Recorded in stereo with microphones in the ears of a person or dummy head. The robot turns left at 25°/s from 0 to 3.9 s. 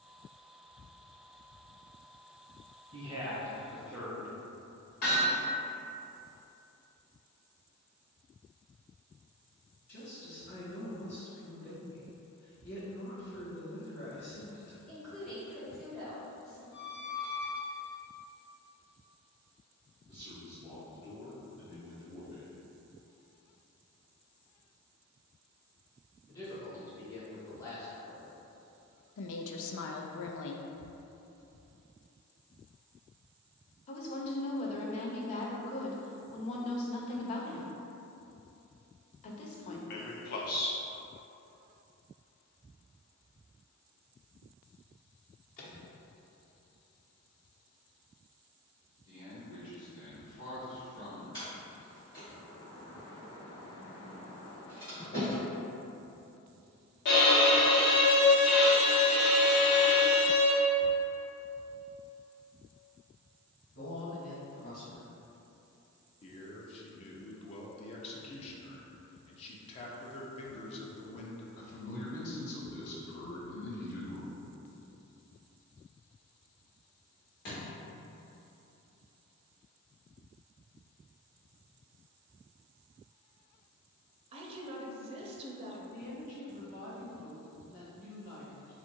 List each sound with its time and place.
2.9 s a man speaking: 30° right (ahead or behind), 0.7 m; by 4.4 s 10° right (ahead or behind), 0.7 m
5.0 s hammering: 40° left (ahead or behind), 1.7 m
9.9 s a woman speaking: 60° left (ahead or behind), 1.6 m
14.9 s a woman speaking: centre (ahead or behind), 2.0 m
16.7 s a squeak: 40° left (ahead or behind), 1.0 m
20.1 s a man speaking: 5° right (ahead or behind), 1.2 m
26.3 s a man speaking: 20° left (ahead or behind), 1.4 m
29.2 s a woman speaking: 80° left, 0.5 m
33.9 s a woman speaking: 40° left (ahead or behind), 0.5 m
39.9 s a man speaking: 45° left (ahead or behind), 0.6 m
45.6 s a microwave: 45° left (ahead or behind), 1.1 m
49.0 s a man speaking: 40° left (ahead or behind), 1.8 m
51.3 s a sliding door: 20° left (ahead or behind), 1.8 m
57.0 s a violin: 50° left (ahead or behind), 1.1 m
63.8 s a man speaking: 50° left (ahead or behind), 1.9 m
66.2 s a man speaking: 35° left (ahead or behind), 0.7 m
71.6 s a man speaking: 60° left (ahead or behind), 1.2 m
77.5 s a thud: 45° left (ahead or behind), 1.4 m
84.3 s a woman speaking: 35° right (ahead or behind), 0.8 m
85.9 s a woman speaking: 40° left (ahead or behind), 1.1 m